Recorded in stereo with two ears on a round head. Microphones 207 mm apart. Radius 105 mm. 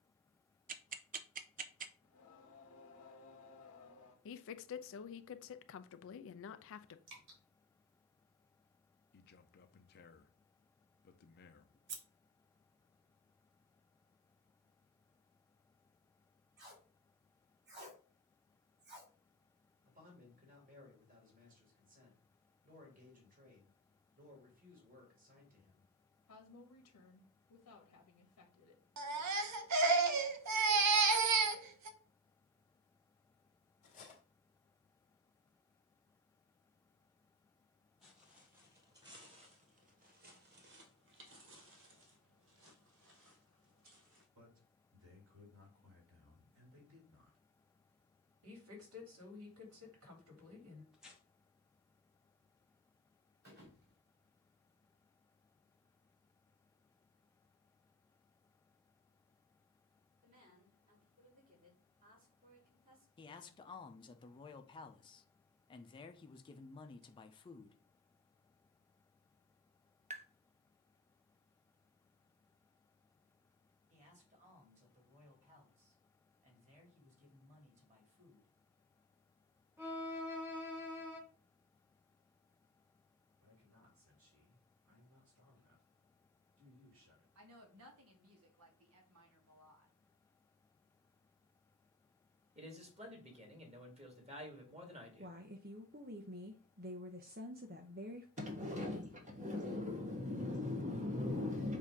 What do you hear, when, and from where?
0.7 s ticking: 35° right (ahead or behind), 0.6 m
2.0 s singing: 65° left (ahead or behind), 1.6 m
4.2 s a woman speaking: 55° left (ahead or behind), 0.6 m
7.1 s dripping: 60° right (ahead or behind), 3 m
9.1 s a man speaking: 45° left (ahead or behind), 0.9 m
11.9 s scissors: 75° right (ahead or behind), 1.0 m
16.6 s tape being pulled: 50° right (ahead or behind), 2.5 m
19.9 s a man speaking: 40° right (ahead or behind), 3 m
26.3 s a woman speaking: 70° left (ahead or behind), 1.8 m
29.0 s a baby crying: 80° right, 0.8 m
33.8 s cutlery clinking: 30° left (ahead or behind), 2 m
38.0 s footsteps: centre (ahead or behind), 2.0 m; by 44.2 s 60° right (ahead or behind), 3.5 m
44.4 s a man speaking: 60° right (ahead or behind), 3 m
48.4 s a woman speaking: 70° right (ahead or behind), 3 m
50.9 s tearing paper: 5° right (ahead or behind), 1.2 m
53.4 s a thud: 50° right (ahead or behind), 3.5 m
60.2 s a woman speaking: 40° right (ahead or behind), 4.5 m
63.2 s a man speaking: 20° left (ahead or behind), 0.8 m
70.1 s tapping: 30° right (ahead or behind), 0.6 m
73.9 s a man speaking: 35° right (ahead or behind), 2.5 m
79.8 s a violin: 10° right (ahead or behind), 1.2 m
83.4 s a man speaking: 65° right (ahead or behind), 2.5 m
87.3 s a woman speaking: 70° right (ahead or behind), 1.7 m
92.5 s a man speaking: 30° right (ahead or behind), 1.9 m
95.2 s a woman speaking: 40° right (ahead or behind), 0.7 m
98.4 s a sliding door: 35° right (ahead or behind), 1.2 m